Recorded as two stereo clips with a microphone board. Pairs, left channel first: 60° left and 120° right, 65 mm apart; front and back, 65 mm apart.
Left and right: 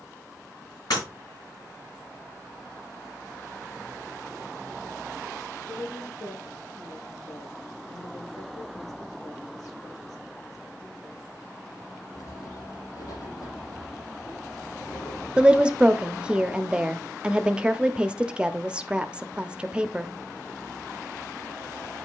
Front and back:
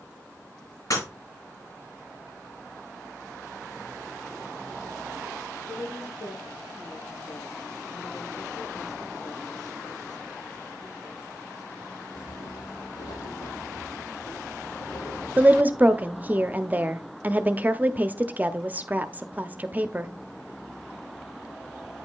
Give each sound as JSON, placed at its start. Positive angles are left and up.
{"t": 0.9, "sound": "breaking glass", "azimuth_deg": 35, "distance_m": 6.5}
{"t": 5.7, "sound": "a woman speaking", "azimuth_deg": 10, "distance_m": 6.0}
{"t": 12.1, "sound": "writing", "azimuth_deg": 25, "distance_m": 4.0}
{"t": 15.4, "sound": "a woman speaking", "azimuth_deg": -175, "distance_m": 0.6}